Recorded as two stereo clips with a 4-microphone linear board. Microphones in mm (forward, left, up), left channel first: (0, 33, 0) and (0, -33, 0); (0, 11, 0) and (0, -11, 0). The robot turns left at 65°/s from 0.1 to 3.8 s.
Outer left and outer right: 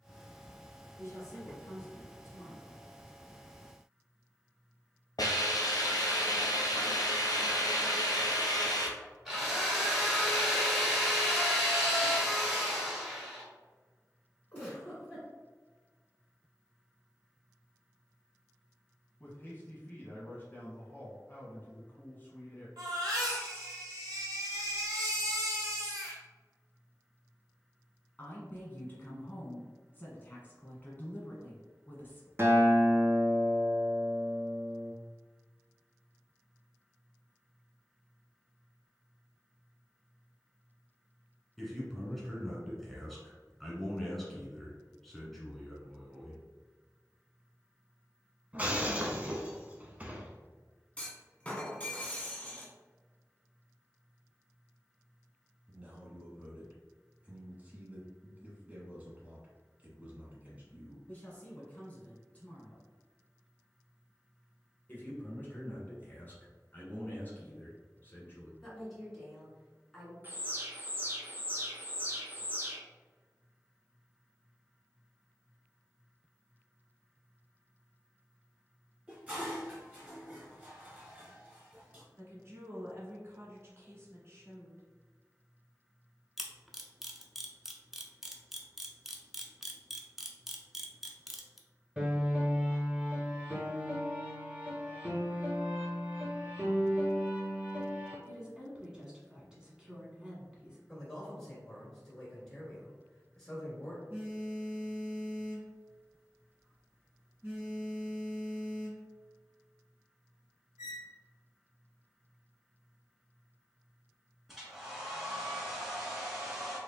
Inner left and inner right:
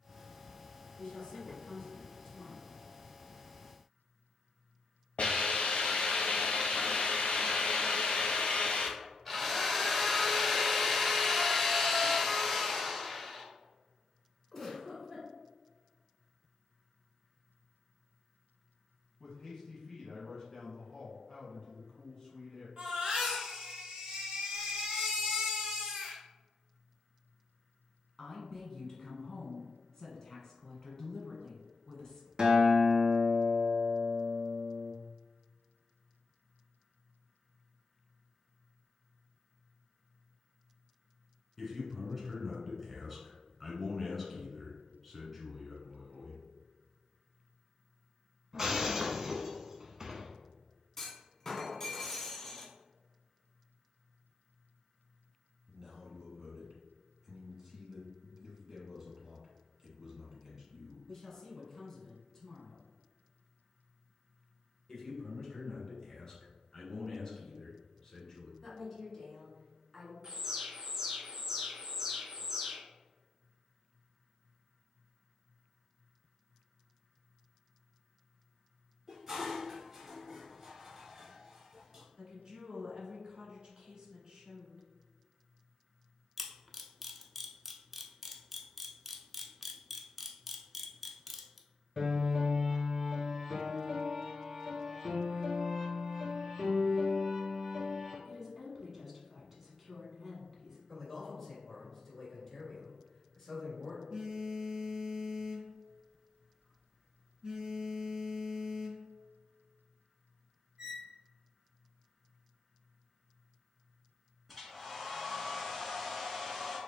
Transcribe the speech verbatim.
With hasty feet, I rushed down the hall, out into the cool, sweet air. I beg you to come home, said the tax collector deliberately, with a... If you promised her not to ask, I won't ask either, said Juliet loyally. Now you have heard it, and you will see that if there was a plot, it was not against you. We shall see what comes of it tomorrow. If you promised her not to ask, I won't ask either, said Juliet. But my dear Dale, I will... Like a jewel, every cottage casement showed. It is amply justified to secure an end. He's from the Gulf of Saint Lawrence to Lake Ontario, the southern border.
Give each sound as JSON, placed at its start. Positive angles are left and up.
{"t": 1.0, "sound": "a man speaking", "azimuth_deg": 130, "distance_m": 1.9}
{"t": 5.2, "sound": "a hiss", "side_deg": 75, "distance_m": 1.0}
{"t": 9.2, "sound": "a drill", "side_deg": -5, "distance_m": 1.3}
{"t": 14.5, "sound": "a giggle", "side_deg": 15, "distance_m": 1.9}
{"t": 19.2, "sound": "a man speaking", "side_deg": 30, "distance_m": 1.4}
{"t": 22.8, "sound": "a baby crying", "side_deg": -70, "distance_m": 1.7}
{"t": 28.2, "sound": "a woman speaking", "side_deg": 30, "distance_m": 1.3}
{"t": 32.4, "sound": "a guitar", "side_deg": -40, "distance_m": 0.6}
{"t": 41.6, "sound": "a man speaking", "side_deg": 0, "distance_m": 1.3}
{"t": 48.5, "sound": "breaking glass", "side_deg": -25, "distance_m": 0.7}
{"t": 51.0, "sound": "a clunk", "side_deg": 15, "distance_m": 0.8}
{"t": 55.7, "sound": "a man speaking", "side_deg": -25, "distance_m": 1.1}
{"t": 61.1, "sound": "a man speaking", "side_deg": 20, "distance_m": 1.1}
{"t": 64.9, "sound": "a man speaking", "side_deg": 30, "distance_m": 1.2}
{"t": 68.6, "sound": "a woman speaking", "side_deg": 5, "distance_m": 2.0}
{"t": 70.2, "sound": "an alarm", "side_deg": -30, "distance_m": 1.0}
{"t": 79.1, "sound": "dishes clattering", "side_deg": -20, "distance_m": 1.4}
{"t": 82.2, "sound": "a woman speaking", "side_deg": -40, "distance_m": 1.5}
{"t": 86.4, "sound": "a camera shutter", "side_deg": -5, "distance_m": 0.5}
{"t": 92.0, "sound": "a piano", "side_deg": -20, "distance_m": 0.9}
{"t": 98.2, "sound": "a woman speaking", "side_deg": -10, "distance_m": 1.0}
{"t": 100.9, "sound": "a man speaking", "side_deg": 5, "distance_m": 1.8}
{"t": 104.1, "sound": "a phone buzzing", "side_deg": -30, "distance_m": 1.9}
{"t": 110.8, "sound": "a squeak", "side_deg": -55, "distance_m": 1.9}
{"t": 114.5, "sound": "a hair dryer", "side_deg": -5, "distance_m": 1.3}